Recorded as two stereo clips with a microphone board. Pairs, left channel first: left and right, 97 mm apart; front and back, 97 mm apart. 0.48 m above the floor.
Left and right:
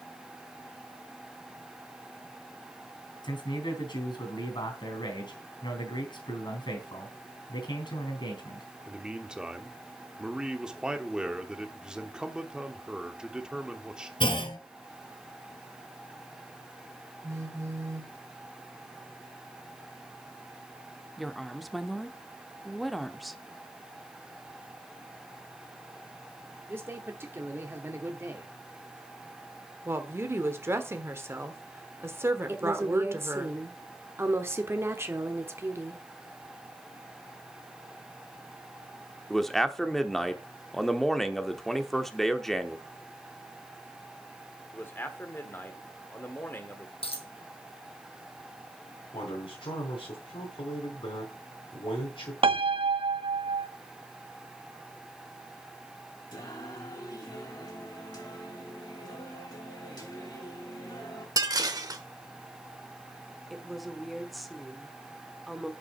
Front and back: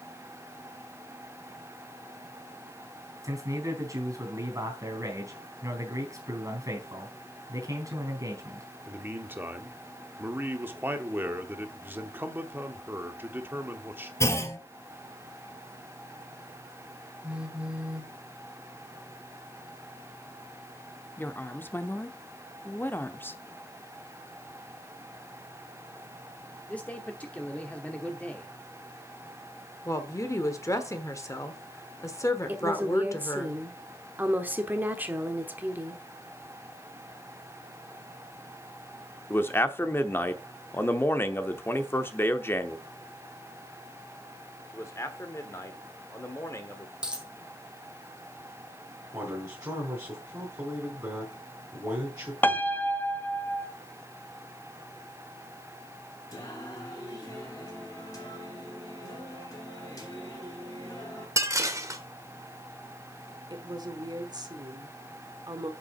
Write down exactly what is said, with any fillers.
Since neither the Jews would leave off their rage, nor the Greeks prove unfaithful, they came to an engagement. In the meantime, Marie was quite aware that it was incumbent on her to determine what she... Mm-hmm. Your arms, my lord? What arms? This day particularly has been a good day. While Beauty was dressing herself, a servant it brought word to her. Scene, almost supernatural in its beauty. It was after midnight on the morning of the twenty-first day of January. It was after midnight on the morning of the... When astronomers have calculated back when it should be. It was a weird scene, almost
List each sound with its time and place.
3.2 s a man speaking: 125° left, 3.5 m
8.9 s a man speaking: 160° right, 1.0 m
14.2 s a clunk: 60° left, 1.4 m
17.2 s a phone buzzing: 110° right, 1.3 m
21.2 s a woman speaking: straight ahead, 0.7 m
26.7 s a man speaking: 60° right, 1.0 m
29.9 s a woman speaking: 40° right, 1.3 m
32.5 s a woman speaking: 125° right, 1.1 m
39.3 s a man speaking: 5° left, 0.9 m
44.7 s a man speaking: 35° left, 1.6 m
47.0 s a dropped coin: 100° left, 2 m
49.1 s a man speaking: 115° left, 3.5 m
52.4 s a piano: 70° right, 0.6 m
56.3 s singing: 50° left, 3.5 m
61.4 s dishes clattering: 130° right, 1.0 m
63.5 s a woman speaking: straight behind, 1.2 m